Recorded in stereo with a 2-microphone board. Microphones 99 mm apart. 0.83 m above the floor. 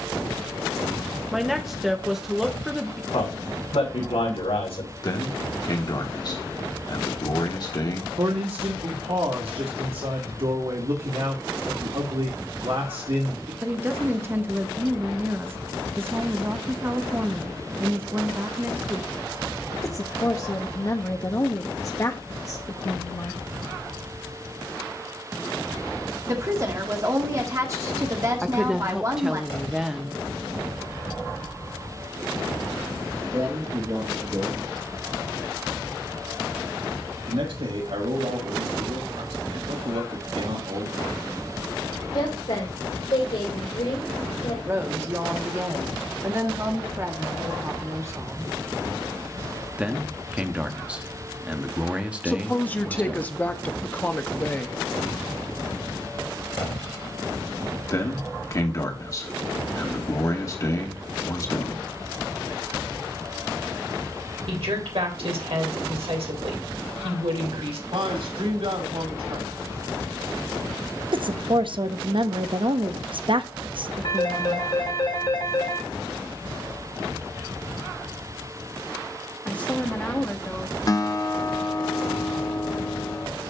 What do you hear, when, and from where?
1.3 s a woman speaking: 5° right (ahead or behind), 0.9 m
3.1 s a man speaking: 85° left, 5 m
5.0 s a man speaking: 45° left (ahead or behind), 2 m
8.2 s a man speaking: 65° right (ahead or behind), 1.6 m
13.6 s a woman speaking: 20° right (ahead or behind), 1.0 m
19.8 s a woman speaking: 35° left (ahead or behind), 0.9 m
26.3 s a woman speaking: 30° right (ahead or behind), 2 m
28.4 s a woman speaking: 5° right (ahead or behind), 0.5 m
33.3 s a man speaking: 40° right (ahead or behind), 1.8 m
37.3 s a man speaking: 80° right, 5 m
42.1 s a woman speaking: 75° left (ahead or behind), 3 m
44.6 s a woman speaking: 30° right (ahead or behind), 1.7 m
49.8 s a man speaking: 10° right (ahead or behind), 1.0 m
52.2 s a woman speaking: 15° left (ahead or behind), 0.9 m
57.9 s a man speaking: 35° left (ahead or behind), 2 m
64.5 s a woman speaking: 80° right, 3 m
67.9 s a man speaking: 75° right (ahead or behind), 4.5 m
71.1 s a woman speaking: 60° right (ahead or behind), 0.6 m
74.0 s a phone ringing: 55° left (ahead or behind), 2 m
79.5 s a woman speaking: 15° left (ahead or behind), 1.5 m
80.9 s a guitar: 35° left (ahead or behind), 0.6 m